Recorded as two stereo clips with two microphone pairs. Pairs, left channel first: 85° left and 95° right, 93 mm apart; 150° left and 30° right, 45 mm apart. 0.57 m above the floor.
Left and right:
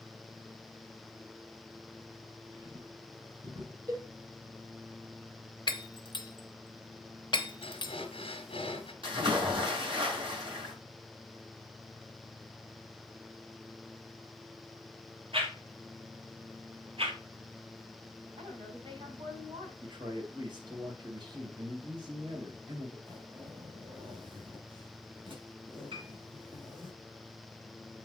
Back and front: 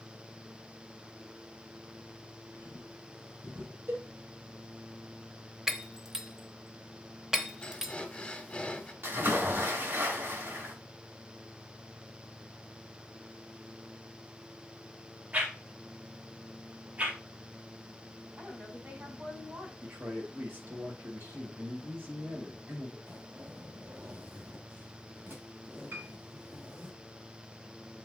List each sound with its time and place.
2.5 s footsteps: 45° right, 5.5 m
3.9 s a cowbell: 55° right, 2 m
5.7 s breaking glass: 50° left, 0.9 m
7.6 s breathing: 85° left, 1.5 m
9.0 s a splash: 70° right, 4 m
15.3 s a whoosh: 85° right, 2.5 m
18.4 s a woman speaking: 85° right, 3.5 m
19.8 s a man speaking: 60° right, 3 m
23.1 s a zipper: 70° right, 3.5 m
25.9 s a piano: 70° right, 2.5 m